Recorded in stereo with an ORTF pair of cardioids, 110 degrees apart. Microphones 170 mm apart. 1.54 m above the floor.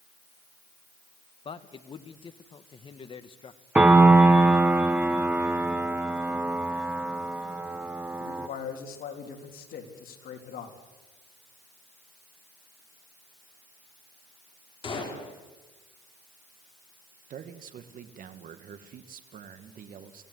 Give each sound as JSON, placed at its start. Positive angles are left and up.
{"t": 1.4, "sound": "a man speaking", "azimuth_deg": 30, "distance_m": 1.2}
{"t": 3.8, "sound": "a piano", "azimuth_deg": -10, "distance_m": 1.5}
{"t": 8.2, "sound": "a man speaking", "azimuth_deg": 60, "distance_m": 3.5}
{"t": 14.8, "sound": "a gunshot", "azimuth_deg": 30, "distance_m": 5.0}
{"t": 17.3, "sound": "a man speaking", "azimuth_deg": -55, "distance_m": 2.0}